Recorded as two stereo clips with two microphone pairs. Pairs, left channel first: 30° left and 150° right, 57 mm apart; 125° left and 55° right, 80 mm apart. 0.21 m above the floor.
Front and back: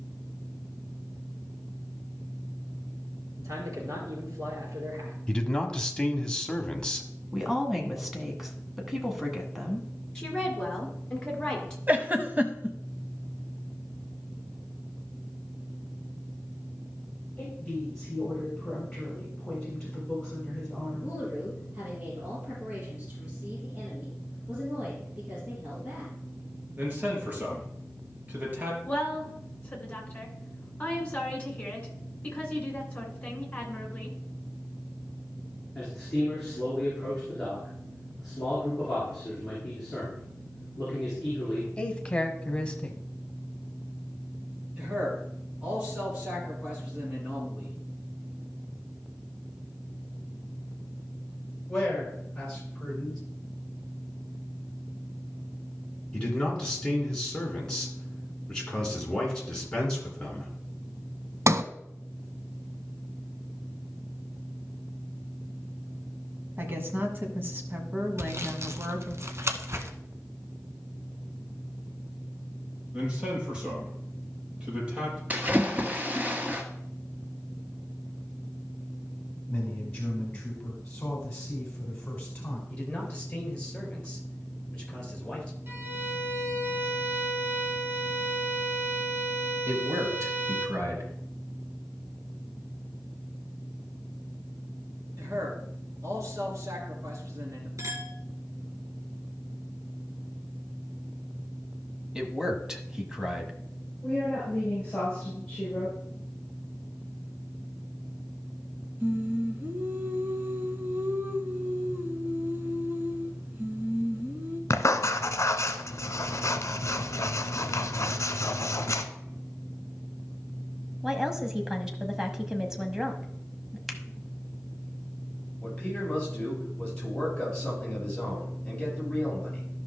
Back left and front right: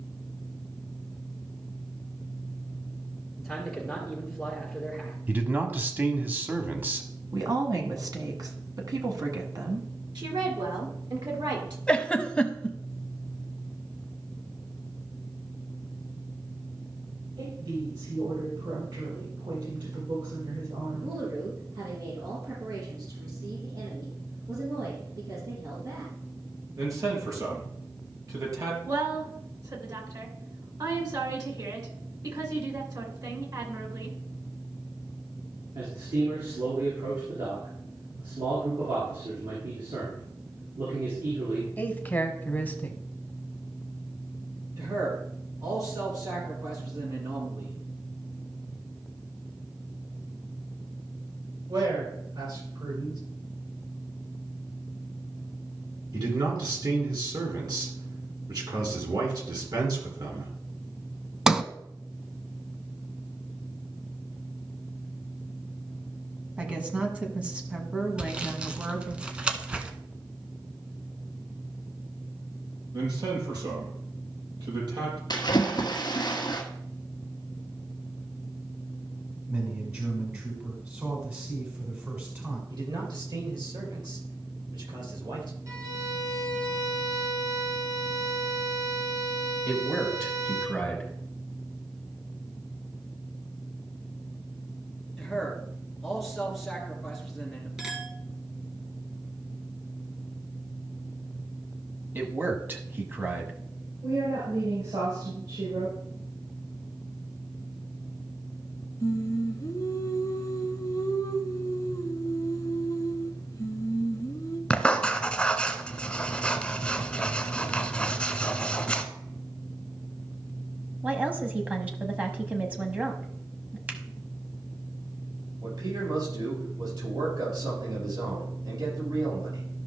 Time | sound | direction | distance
3.4 | a man speaking | 140° right | 3.5 m
5.3 | a man speaking | 30° right | 1.0 m
7.3 | a woman speaking | 65° right | 1.7 m
10.2 | a woman speaking | 45° right | 2.5 m
11.9 | a giggle | 165° right | 0.7 m
17.4 | a woman speaking | 45° right | 5 m
20.9 | a woman speaking | 80° right | 5.5 m
26.8 | a man speaking | 95° right | 3.5 m
28.9 | a woman speaking | 35° right | 2.5 m
35.8 | a man speaking | 55° right | 3 m
41.8 | a man speaking | 85° left | 1.1 m
44.8 | a man speaking | 80° right | 5.5 m
51.7 | a man speaking | 45° right | 5 m
56.1 | a man speaking | 45° right | 3 m
61.5 | a sliding door | 135° right | 0.5 m
66.6 | a woman speaking | 120° right | 1.4 m
68.2 | sawing | 125° right | 0.8 m
72.9 | a man speaking | 80° right | 5.5 m
75.3 | a splash | 155° left | 1.2 m
79.5 | a man speaking | 25° right | 1.7 m
82.7 | a man speaking | 40° right | 3.5 m
85.7 | a violin | 100° right | 1.5 m
89.7 | a man speaking | 150° right | 3 m
95.2 | a man speaking | 145° right | 2.5 m
97.8 | a clink | 135° right | 1.7 m
102.2 | a man speaking | 85° right | 1.2 m
104.0 | a woman speaking | 45° right | 5 m
109.0 | singing | 165° left | 1.0 m
114.7 | writing | 50° left | 0.7 m
121.0 | a woman speaking | 90° right | 1.1 m
123.9 | a finger snap | 60° right | 0.9 m
125.6 | a man speaking | 40° right | 5.5 m